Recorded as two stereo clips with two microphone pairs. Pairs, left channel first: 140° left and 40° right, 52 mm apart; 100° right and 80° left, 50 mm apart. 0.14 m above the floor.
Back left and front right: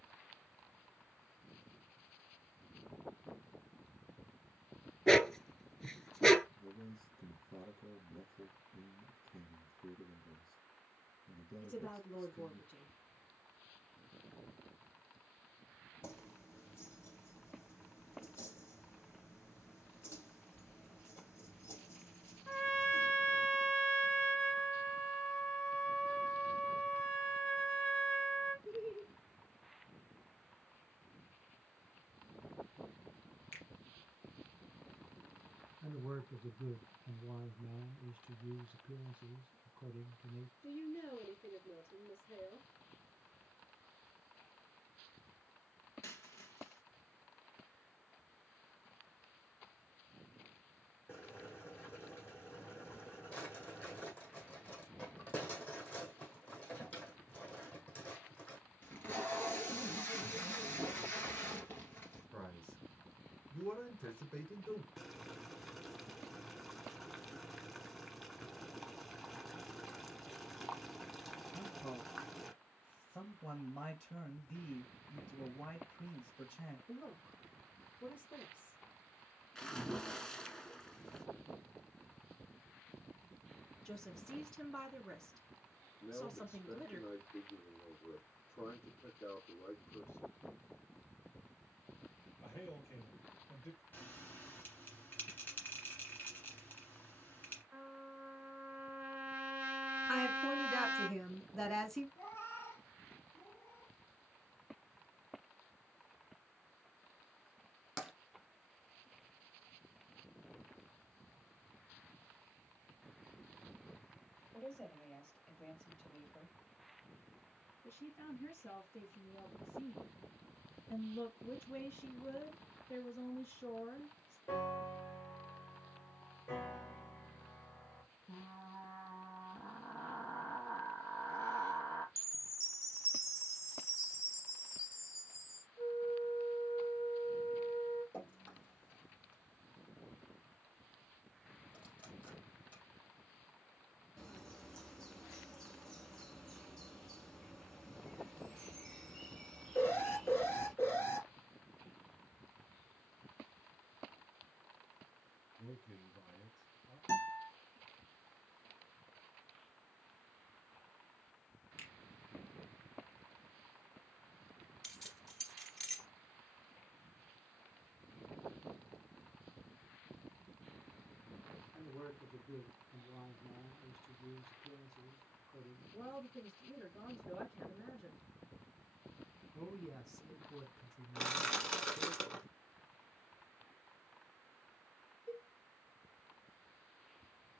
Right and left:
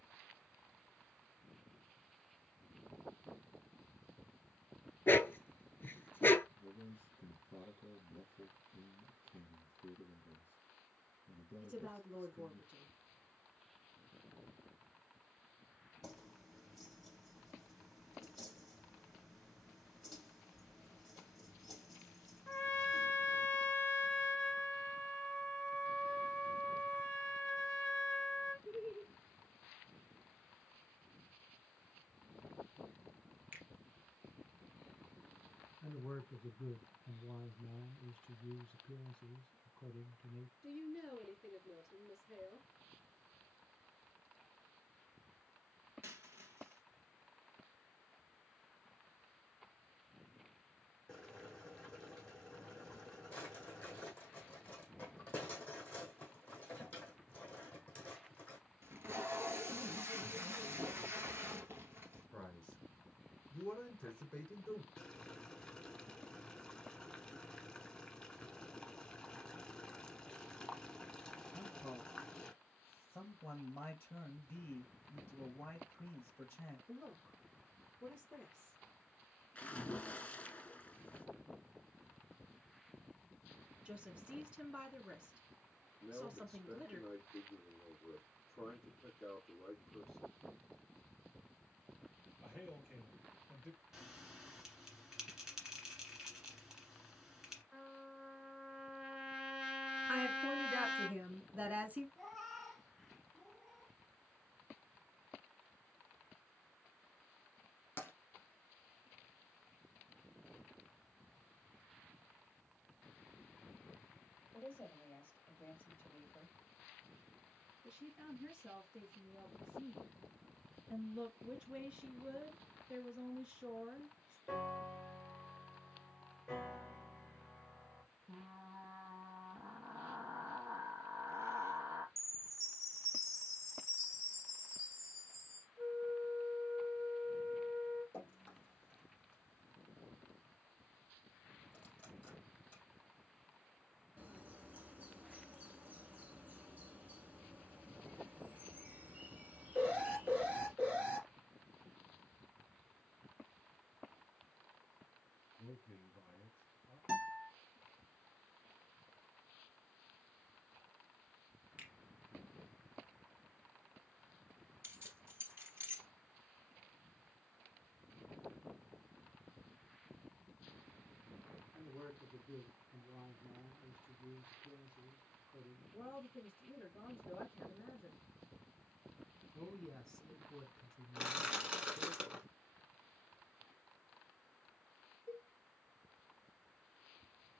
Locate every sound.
5.1 s a dog barking: 135° right, 0.5 m
6.6 s a man speaking: 140° right, 3 m
11.6 s a woman speaking: 120° left, 1.1 m
16.0 s keys jangling: straight behind, 4 m
22.5 s a trumpet: 155° right, 1.3 m
28.6 s laughter: 40° left, 1.8 m
33.5 s a finger snap: 115° left, 1.7 m
35.8 s a man speaking: 70° right, 1.3 m
40.6 s a woman speaking: 165° left, 3 m
46.0 s a dropped coin: 115° left, 1.5 m
51.1 s boiling: 175° right, 3.5 m
53.3 s a drawer: 160° right, 2.5 m
58.8 s tape being pulled: 100° left, 1.3 m
62.3 s a man speaking: 160° right, 1.9 m
65.0 s boiling: 120° right, 0.7 m
71.5 s a man speaking: 160° right, 3 m
76.9 s a woman speaking: 170° right, 3.5 m
79.5 s a splash: 145° right, 0.7 m
83.8 s a woman speaking: 80° left, 1.3 m
86.0 s a man speaking: straight behind, 3.5 m
92.4 s a man speaking: 150° left, 3 m
93.9 s a bell: 160° left, 1.7 m
97.7 s a trumpet: 10° left, 1.2 m
100.1 s a woman speaking: 60° left, 1.2 m
102.2 s a cat meowing: 175° left, 0.9 m
108.0 s tapping: 135° right, 1.9 m
114.5 s a woman speaking: 160° right, 3.5 m
117.8 s a woman speaking: 145° left, 2.5 m
124.5 s a piano: straight behind, 3.5 m
128.3 s frying: 105° left, 1.4 m
132.2 s a chime: 170° left, 1.6 m
135.8 s a flute: 130° left, 2 m
138.1 s dripping: 160° right, 3 m
144.2 s a bird: 75° left, 1.0 m
149.8 s an alarm: 135° left, 2 m
155.6 s a man speaking: 135° right, 2.5 m
157.1 s a guitar: 150° left, 2.5 m
161.8 s a finger snap: 135° left, 1.6 m
164.8 s keys jangling: 60° left, 1.4 m
171.7 s a man speaking: 65° left, 1.6 m
175.9 s a woman speaking: 150° right, 2.5 m
179.5 s a man speaking: 140° right, 1.1 m
181.2 s crushing: 105° left, 1.3 m
185.3 s a cowbell: 150° right, 1.8 m